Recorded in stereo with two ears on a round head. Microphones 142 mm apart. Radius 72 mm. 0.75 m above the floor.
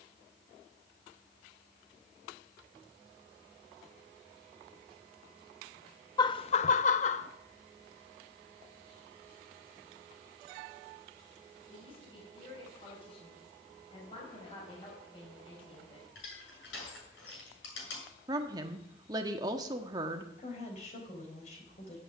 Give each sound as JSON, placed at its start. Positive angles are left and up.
{"t": 6.2, "sound": "laughter", "side_deg": 25, "distance_m": 0.5}
{"t": 11.7, "sound": "a woman speaking", "side_deg": 35, "distance_m": 4.0}
{"t": 16.1, "sound": "crushing", "side_deg": 80, "distance_m": 7.0}
{"t": 18.3, "sound": "a woman speaking", "side_deg": -25, "distance_m": 1.2}
{"t": 20.4, "sound": "a woman speaking", "side_deg": 45, "distance_m": 3.5}